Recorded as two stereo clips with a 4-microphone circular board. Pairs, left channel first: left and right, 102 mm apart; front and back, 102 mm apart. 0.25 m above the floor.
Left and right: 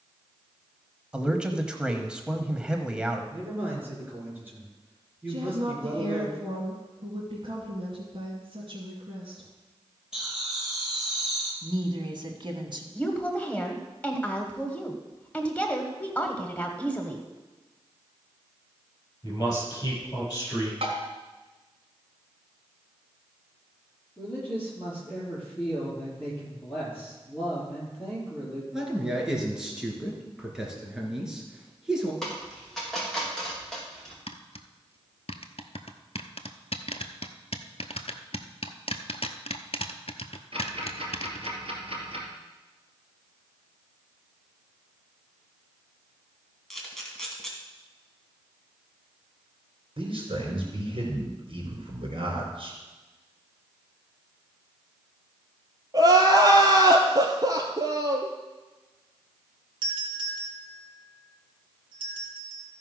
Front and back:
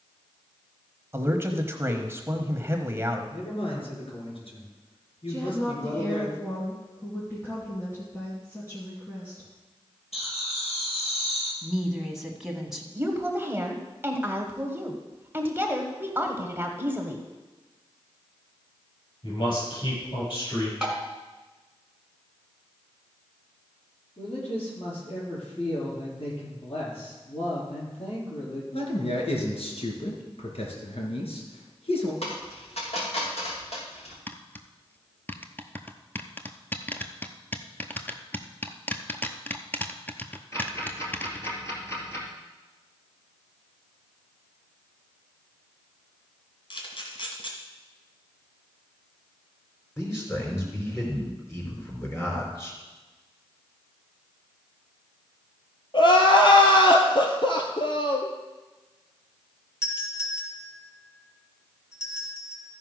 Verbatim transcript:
A lurch of the train swung him heavily out of it. Never mind, said the coadjutor. You She had must be not the well air aware. of one who would be complimented by such a request. Neither is it given to me. You pull the hair, and I'll pull you. And together, we ought to get it out easily. You must keep up street. Religious must ever feel that they can bless, love, and thank religion. Vladimir isn't stupid, protested her niece. He's all... These things be hidden even from the gods.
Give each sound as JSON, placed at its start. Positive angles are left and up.
{"t": 1.1, "sound": "a man speaking", "azimuth_deg": -160, "distance_m": 1.1}
{"t": 3.3, "sound": "a man speaking", "azimuth_deg": -20, "distance_m": 4.5}
{"t": 5.3, "sound": "a woman speaking", "azimuth_deg": -65, "distance_m": 2.5}
{"t": 10.1, "sound": "laughter", "azimuth_deg": 0, "distance_m": 5.5}
{"t": 11.6, "sound": "a woman speaking", "azimuth_deg": -95, "distance_m": 1.7}
{"t": 12.9, "sound": "a woman speaking", "azimuth_deg": 145, "distance_m": 1.3}
{"t": 19.2, "sound": "a man speaking", "azimuth_deg": 35, "distance_m": 6.0}
{"t": 20.8, "sound": "tapping", "azimuth_deg": -95, "distance_m": 2.0}
{"t": 24.2, "sound": "a man speaking", "azimuth_deg": 15, "distance_m": 5.5}
{"t": 28.7, "sound": "a man speaking", "azimuth_deg": -5, "distance_m": 3.0}
{"t": 32.2, "sound": "a dropped coin", "azimuth_deg": 5, "distance_m": 4.5}
{"t": 34.3, "sound": "tapping", "azimuth_deg": 70, "distance_m": 0.7}
{"t": 40.5, "sound": "ticking", "azimuth_deg": -65, "distance_m": 2.5}
{"t": 46.7, "sound": "a camera shutter", "azimuth_deg": 5, "distance_m": 2.0}
{"t": 50.0, "sound": "a man speaking", "azimuth_deg": -65, "distance_m": 4.0}
{"t": 55.9, "sound": "crying", "azimuth_deg": -40, "distance_m": 1.5}
{"t": 59.8, "sound": "a doorbell", "azimuth_deg": -60, "distance_m": 3.0}